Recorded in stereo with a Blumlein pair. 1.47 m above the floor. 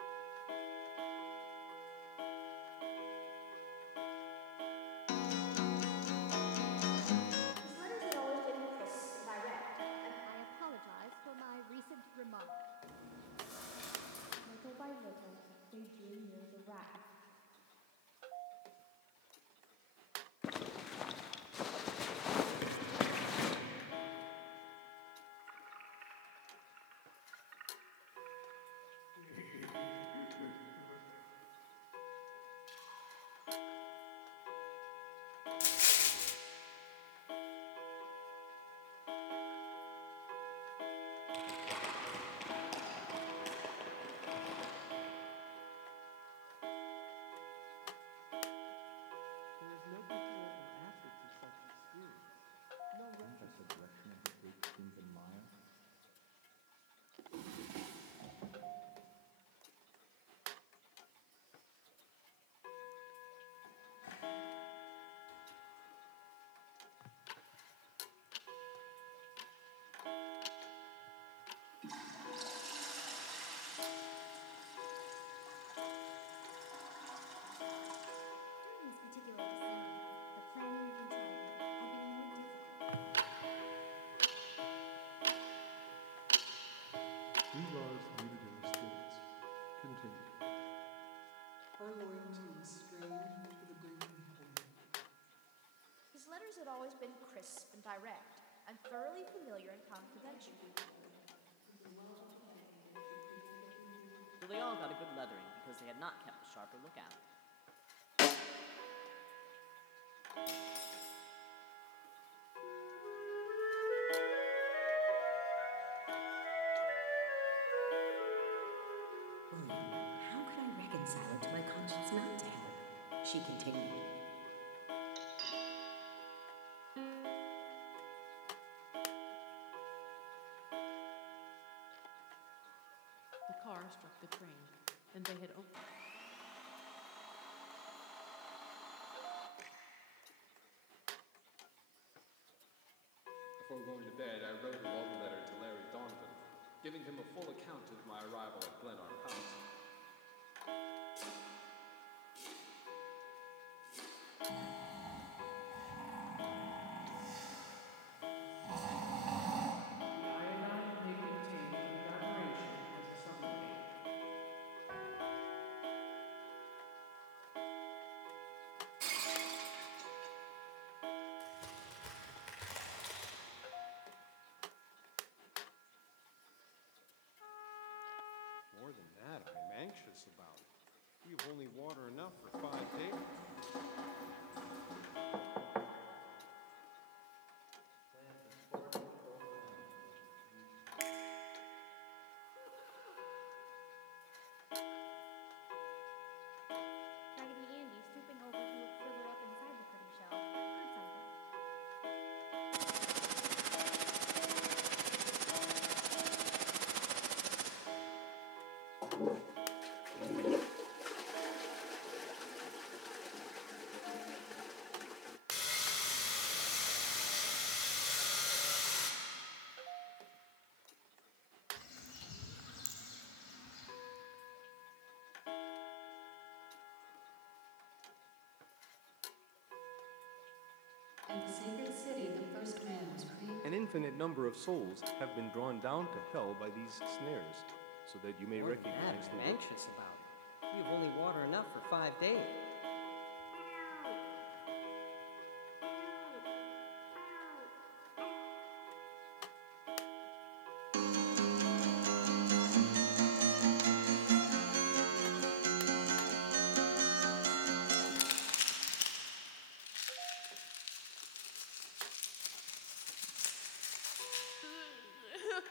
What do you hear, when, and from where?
5.1 s a guitar: 50° left, 0.8 m
7.6 s a woman speaking: 15° left, 4.5 m
10.2 s a woman speaking: 60° right, 0.5 m
12.8 s chewing: 25° left, 7 m
14.4 s a woman speaking: 5° right, 3 m
20.4 s a zipper: 25° left, 1.1 m
22.6 s hammering: 40° left, 8 m
25.4 s keys jangling: 25° right, 3.5 m
29.2 s laughter: 60° left, 1.7 m
32.7 s a splash: 25° left, 9 m
35.6 s an explosion: 60° left, 0.8 m
41.3 s crumpling: 15° left, 6.5 m
49.6 s a man speaking: 55° right, 1.1 m
53.2 s a man speaking: 55° right, 1.2 m
57.2 s a drawer: 45° right, 1.7 m
63.6 s a cupboard door: 60° left, 2.5 m
67.0 s ticking: 45° left, 0.8 m
71.8 s a toilet flushing: 10° right, 5 m
78.6 s a woman speaking: 60° left, 1.8 m
82.9 s ticking: 70° right, 0.7 m
87.5 s a man speaking: 20° right, 2.0 m
91.8 s a woman speaking: 5° right, 4.5 m
96.1 s a woman speaking: 25° right, 2 m
100.0 s a woman speaking: 65° left, 3.5 m
104.4 s a man speaking: 10° right, 1.6 m
108.2 s a snare drum: 40° left, 0.8 m
110.5 s cutlery clinking: 50° left, 2.5 m
112.6 s a flute: 15° left, 5.5 m
119.5 s a woman speaking: 60° right, 1.9 m
125.2 s cutlery clinking: 30° right, 4 m
127.0 s a piano: 40° right, 1.1 m
133.5 s a woman speaking: 30° left, 1.6 m
135.7 s a blender: straight ahead, 2 m
139.6 s a finger snap: 20° right, 7.5 m
143.6 s a man speaking: 15° left, 3 m
149.3 s chopping: 15° left, 7 m
154.5 s snoring: 25° right, 5.5 m
160.2 s a woman speaking: 50° left, 3.5 m
164.9 s a piano: 5° right, 9.5 m
169.0 s breaking glass: 40° right, 1.9 m
171.4 s a crack: 25° left, 7 m
177.4 s a trumpet: 55° left, 0.7 m
178.7 s a man speaking: 50° left, 0.9 m
182.1 s dripping: 35° left, 8.5 m
185.3 s knocking: 10° right, 1.4 m
188.1 s a man speaking: 30° left, 6.5 m
191.0 s a finger snap: 15° left, 2.5 m
192.6 s laughter: 45° left, 3.5 m
197.4 s a woman speaking: 30° left, 2 m
202.7 s typing on a keyboard: 45° right, 2 m
209.0 s a toilet flushing: 15° left, 0.5 m
215.5 s sawing: 25° left, 3 m
221.8 s a bird: 40° left, 4.5 m
231.3 s a woman speaking: 35° right, 4.5 m
233.6 s a man speaking: 40° right, 0.8 m
238.5 s a man speaking: 70° left, 0.6 m
243.4 s a cat meowing: 15° left, 2.5 m
250.9 s a guitar: 60° right, 1.5 m
257.9 s crumpling: 60° left, 2 m
264.6 s crying: 25° left, 1.0 m